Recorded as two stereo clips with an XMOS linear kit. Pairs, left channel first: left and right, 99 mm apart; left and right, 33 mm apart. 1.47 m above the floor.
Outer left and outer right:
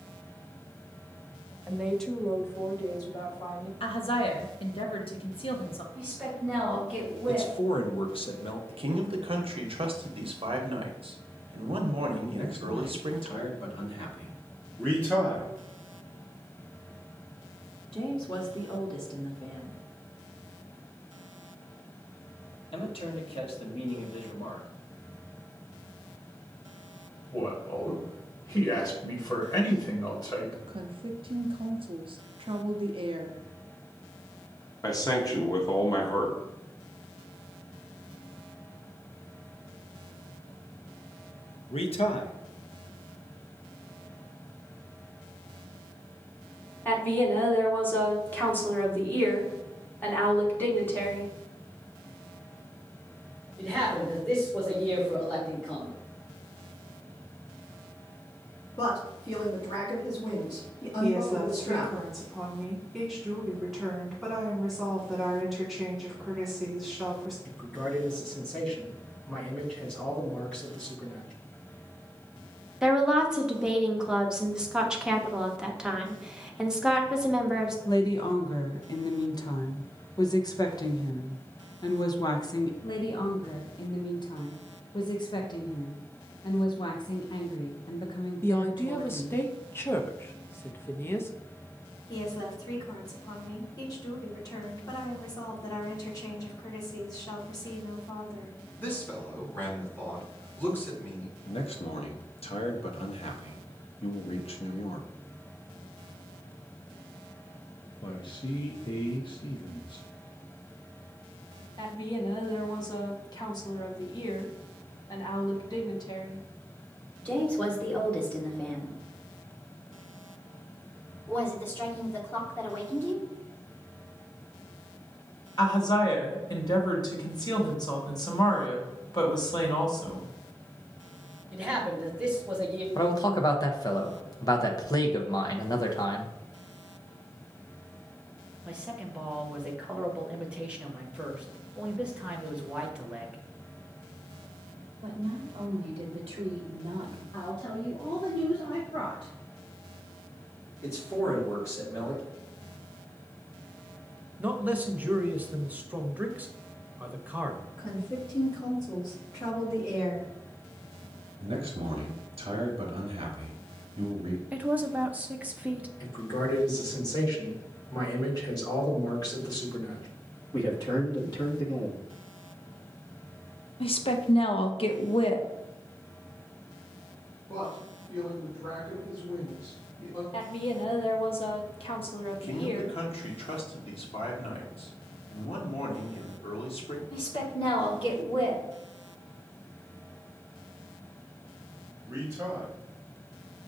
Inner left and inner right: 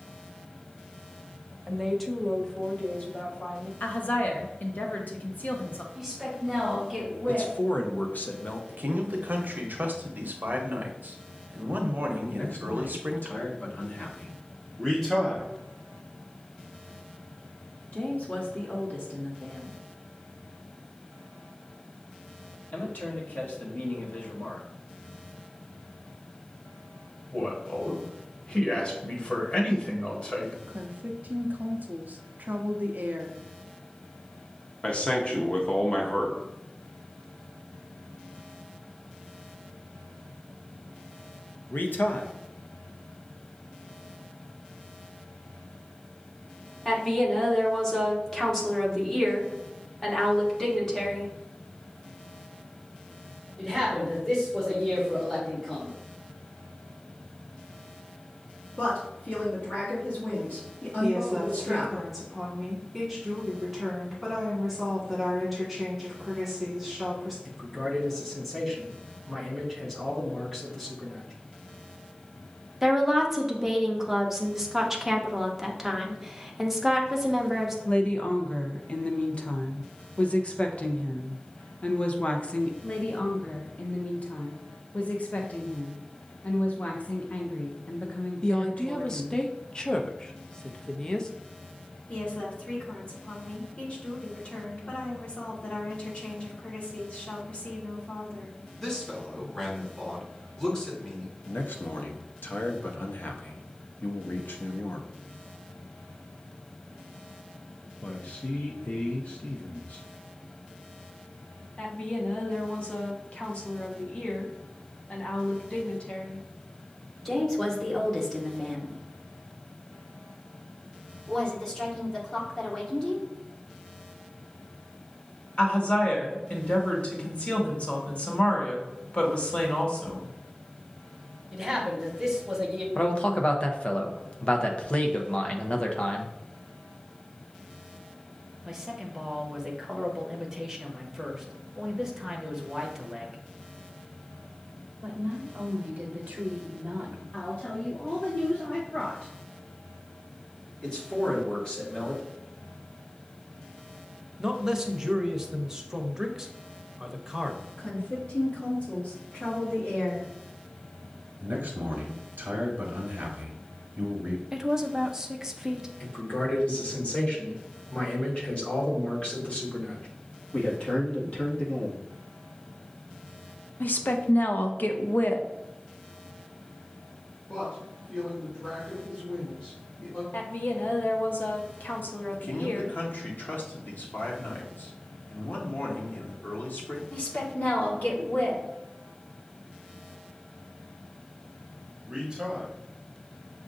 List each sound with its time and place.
1.7 s a woman speaking: 15° right (ahead or behind), 0.6 m; by 3.7 s 50° left (ahead or behind), 1.5 m
3.8 s a woman speaking: 65° left (ahead or behind), 0.9 m
6.0 s a woman speaking: 10° left (ahead or behind), 1.6 m
7.3 s a man speaking: 65° left (ahead or behind), 0.7 m
8.7 s a man speaking: 65° right (ahead or behind), 0.8 m
12.3 s a man speaking: 65° left (ahead or behind), 1.1 m
14.8 s a man speaking: 15° left (ahead or behind), 1.3 m
17.9 s a woman speaking: 55° left (ahead or behind), 1.3 m
22.7 s a man speaking: 65° left (ahead or behind), 1.2 m
27.3 s a man speaking: 40° left (ahead or behind), 1.3 m
30.7 s a woman speaking: 65° right (ahead or behind), 0.6 m
34.8 s a man speaking: 35° left (ahead or behind), 0.7 m
41.7 s a man speaking: 85° left, 0.7 m
46.9 s a woman speaking: 20° left (ahead or behind), 1.3 m
53.6 s a man speaking: 10° left (ahead or behind), 1.2 m
58.8 s a woman speaking: 45° left (ahead or behind), 1.9 m
61.0 s a woman speaking: centre (ahead or behind), 1.6 m
67.5 s a man speaking: 10° left (ahead or behind), 2.0 m
72.8 s a woman speaking: 10° right (ahead or behind), 0.7 m
77.8 s a woman speaking: 40° left (ahead or behind), 0.7 m
82.8 s a woman speaking: 50° left (ahead or behind), 0.5 m
88.4 s a woman speaking: 25° left (ahead or behind), 0.6 m
92.1 s a woman speaking: 40° left (ahead or behind), 1.4 m
98.8 s a man speaking: 20° left (ahead or behind), 1.5 m
101.5 s a man speaking: 80° left, 0.8 m
108.0 s a man speaking: 55° left (ahead or behind), 0.6 m
111.8 s a woman speaking: 45° left (ahead or behind), 1.1 m
117.2 s a woman speaking: 10° left (ahead or behind), 1.5 m
121.3 s a woman speaking: 20° left (ahead or behind), 1.5 m
125.6 s a woman speaking: 45° left (ahead or behind), 1.3 m
131.5 s a man speaking: 10° right (ahead or behind), 1.2 m
132.9 s a man speaking: 40° left (ahead or behind), 0.7 m
138.7 s a man speaking: 10° right (ahead or behind), 1.0 m
145.0 s a woman speaking: 80° right, 0.9 m
147.3 s a woman speaking: 55° left (ahead or behind), 1.0 m
150.8 s a man speaking: 30° left (ahead or behind), 2.0 m
154.4 s a man speaking: 15° right (ahead or behind), 0.7 m
157.8 s a woman speaking: 40° left (ahead or behind), 1.9 m
161.4 s a man speaking: 75° right (ahead or behind), 1.0 m
164.5 s a woman speaking: 15° right (ahead or behind), 0.6 m
166.0 s a man speaking: 40° left (ahead or behind), 1.5 m
170.5 s a man speaking: 45° left (ahead or behind), 1.5 m
173.8 s a woman speaking: 70° left (ahead or behind), 0.5 m
177.5 s a woman speaking: 35° left (ahead or behind), 1.8 m
180.3 s a woman speaking: 70° left (ahead or behind), 0.8 m
182.3 s a man speaking: 75° left (ahead or behind), 1.1 m
187.1 s a woman speaking: 65° left (ahead or behind), 1.5 m
192.1 s a man speaking: 25° right (ahead or behind), 0.9 m